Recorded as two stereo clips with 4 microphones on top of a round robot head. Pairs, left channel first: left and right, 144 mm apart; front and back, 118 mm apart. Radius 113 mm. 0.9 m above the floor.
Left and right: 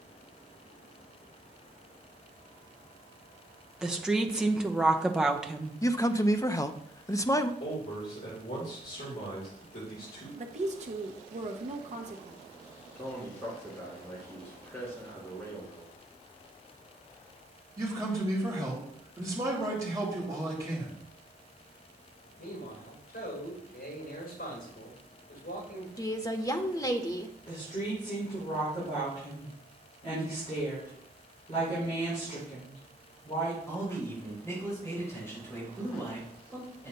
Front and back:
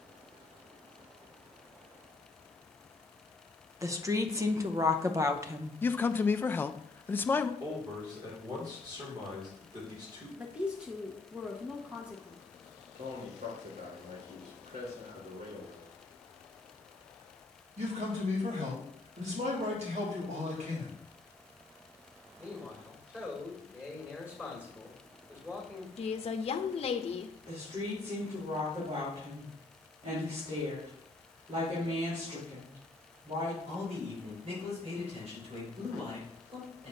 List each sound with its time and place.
3.8 s a woman speaking: 170° right, 0.7 m
5.8 s a man speaking: 50° left, 0.6 m
7.6 s a man speaking: 130° left, 2.5 m
10.4 s a woman speaking: 100° right, 1.1 m
12.9 s a man speaking: 175° left, 4 m
17.8 s a man speaking: 160° right, 2.5 m
22.4 s a man speaking: 105° left, 5 m
26.0 s a woman speaking: 25° left, 0.8 m
27.5 s a woman speaking: 150° left, 4 m
33.7 s a man speaking: 165° left, 4.5 m